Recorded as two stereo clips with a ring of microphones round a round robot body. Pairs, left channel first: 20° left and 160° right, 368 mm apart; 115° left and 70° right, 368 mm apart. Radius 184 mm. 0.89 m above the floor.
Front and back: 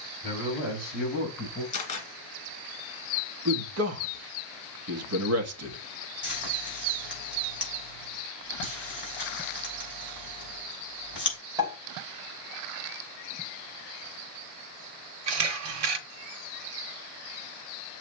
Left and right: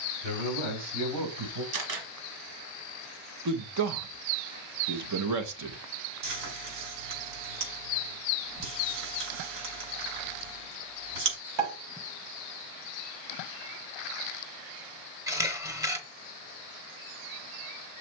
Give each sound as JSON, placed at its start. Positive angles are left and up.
{"t": 0.2, "sound": "a man speaking", "azimuth_deg": -80, "distance_m": 4.5}
{"t": 1.7, "sound": "a camera shutter", "azimuth_deg": -50, "distance_m": 2.5}
{"t": 3.5, "sound": "a man speaking", "azimuth_deg": -110, "distance_m": 1.0}
{"t": 6.2, "sound": "frying", "azimuth_deg": -70, "distance_m": 4.5}
{"t": 11.6, "sound": "a pop", "azimuth_deg": -75, "distance_m": 5.5}
{"t": 15.3, "sound": "a camera shutter", "azimuth_deg": -150, "distance_m": 1.2}